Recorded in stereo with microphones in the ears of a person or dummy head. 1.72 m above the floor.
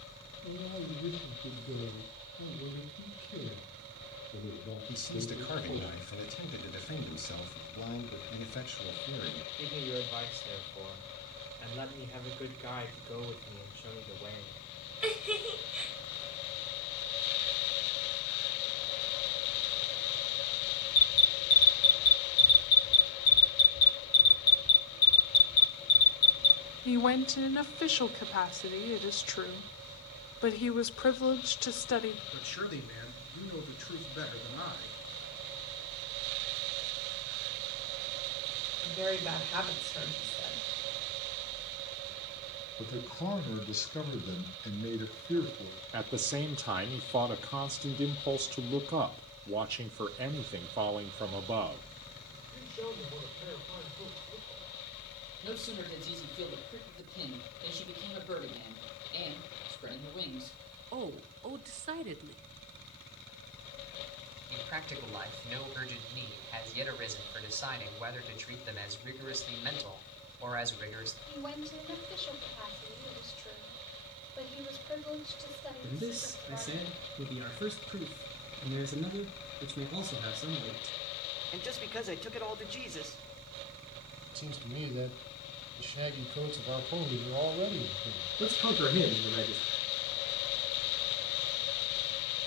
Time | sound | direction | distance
0.4 | a man speaking | 80° left | 3 m
4.9 | a man speaking | 60° left (ahead or behind) | 2.5 m
9.6 | a man speaking | 20° left (ahead or behind) | 6 m
15.0 | a giggle | centre (ahead or behind) | 3.5 m
20.9 | an alarm | 55° left (ahead or behind) | 5 m
26.9 | a woman speaking | 75° left (ahead or behind) | 0.8 m
32.3 | a man speaking | 80° left | 3.5 m
38.8 | a woman speaking | 5° left (ahead or behind) | 9 m
42.8 | a man speaking | 20° left (ahead or behind) | 1.7 m
45.9 | a man speaking | 15° right (ahead or behind) | 0.6 m
52.5 | a man speaking | centre (ahead or behind) | 6.5 m
55.4 | a man speaking | 25° left (ahead or behind) | 7.5 m
60.9 | a woman speaking | 35° right (ahead or behind) | 0.8 m
64.5 | a man speaking | 15° right (ahead or behind) | 2.5 m
71.3 | a woman speaking | 5° left (ahead or behind) | 9 m
75.8 | a man speaking | 20° right (ahead or behind) | 3.5 m
81.5 | a man speaking | 10° left (ahead or behind) | 1.4 m
84.3 | a man speaking | 35° right (ahead or behind) | 1.8 m
88.4 | a man speaking | 25° left (ahead or behind) | 4 m